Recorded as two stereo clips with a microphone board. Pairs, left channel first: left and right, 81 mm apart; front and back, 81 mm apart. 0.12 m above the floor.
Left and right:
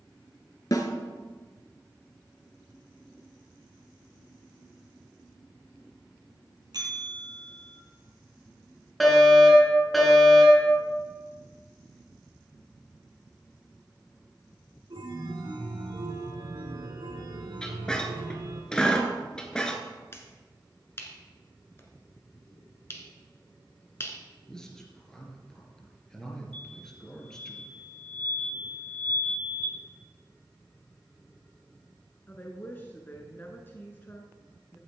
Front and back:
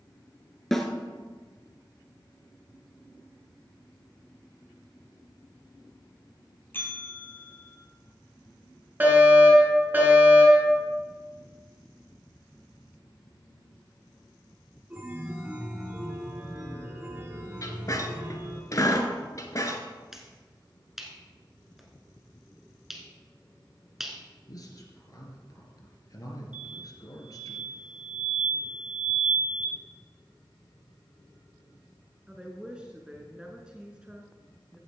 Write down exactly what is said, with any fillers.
This is private property, and I have placed guards to... Now they wished that they had never teased her,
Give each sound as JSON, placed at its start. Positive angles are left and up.
{"t": 0.7, "sound": "a snare drum", "azimuth_deg": 85, "distance_m": 1.2}
{"t": 6.7, "sound": "a bell", "azimuth_deg": -60, "distance_m": 1.9}
{"t": 9.0, "sound": "a fire alarm", "azimuth_deg": 180, "distance_m": 2.5}
{"t": 14.9, "sound": "a chime", "azimuth_deg": -110, "distance_m": 2.0}
{"t": 17.6, "sound": "a squeak", "azimuth_deg": 15, "distance_m": 1.1}
{"t": 20.1, "sound": "a finger snap", "azimuth_deg": 100, "distance_m": 1.4}
{"t": 24.5, "sound": "a man speaking", "azimuth_deg": 10, "distance_m": 2.0}
{"t": 26.5, "sound": "an explosion", "azimuth_deg": 20, "distance_m": 2.5}
{"t": 32.3, "sound": "a woman speaking", "azimuth_deg": 115, "distance_m": 1.2}